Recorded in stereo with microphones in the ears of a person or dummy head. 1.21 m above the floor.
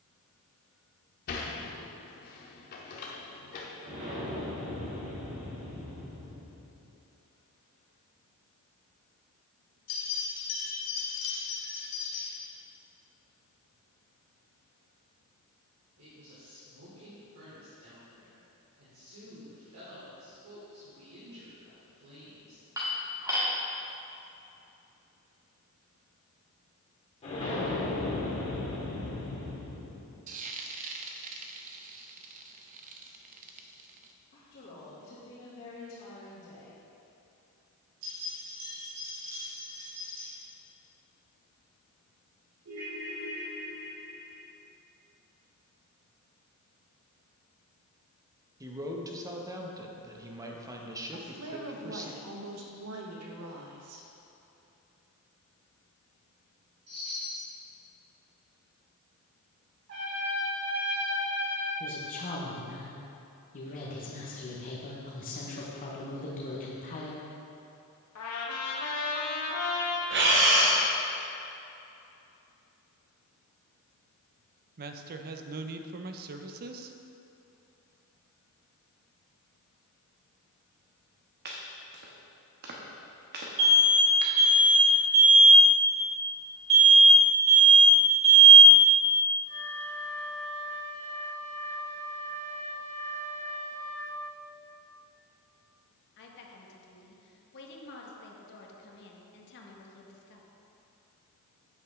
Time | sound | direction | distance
1.3 | a sliding door | 45° left (ahead or behind) | 1.1 m
3.8 | an explosion | 45° right (ahead or behind) | 3 m
9.9 | keys jangling | 60° left (ahead or behind) | 1.6 m
16.0 | a woman speaking | 65° right (ahead or behind) | 3 m
22.8 | dishes clattering | 15° right (ahead or behind) | 1.6 m
27.2 | an explosion | 35° left (ahead or behind) | 2.5 m
30.3 | frying | 40° right (ahead or behind) | 0.6 m
34.3 | a woman speaking | 50° left (ahead or behind) | 2.5 m
38.0 | keys jangling | 80° right | 3 m
42.6 | a ringtone | 60° right (ahead or behind) | 3 m
48.6 | a man speaking | 20° right (ahead or behind) | 1.1 m
51.1 | a woman speaking | 70° right (ahead or behind) | 1.2 m
56.9 | a chime | 25° right (ahead or behind) | 1.7 m
59.9 | a trumpet | 60° right (ahead or behind) | 3 m
61.8 | a woman speaking | 40° left (ahead or behind) | 1.3 m
68.2 | a trumpet | 75° left (ahead or behind) | 1.3 m
70.1 | breathing | 50° right (ahead or behind) | 1.1 m
74.8 | a man speaking | 50° right (ahead or behind) | 0.7 m
81.5 | chopping | 45° right (ahead or behind) | 1.1 m
83.6 | an alarm | 40° right (ahead or behind) | 3 m
89.5 | a flute | 50° left (ahead or behind) | 3 m
96.2 | a woman speaking | 55° left (ahead or behind) | 1.5 m